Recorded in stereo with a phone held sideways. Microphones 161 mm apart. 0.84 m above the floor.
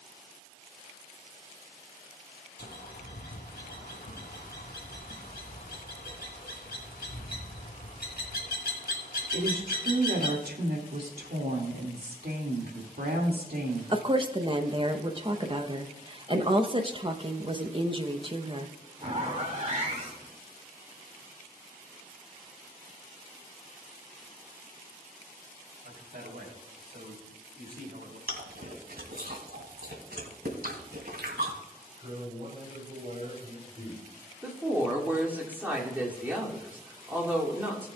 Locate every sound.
2.6 s a bird: 80° left, 2 m
9.3 s a woman speaking: 80° right, 2 m
13.9 s a woman speaking: 35° right (ahead or behind), 0.8 m
19.0 s a zipper: 45° right (ahead or behind), 1.9 m
25.8 s a man speaking: 80° right, 3.5 m
28.3 s chewing: 75° right (ahead or behind), 2 m
32.0 s a man speaking: 45° right (ahead or behind), 5.5 m
34.4 s a woman speaking: 15° right (ahead or behind), 2.5 m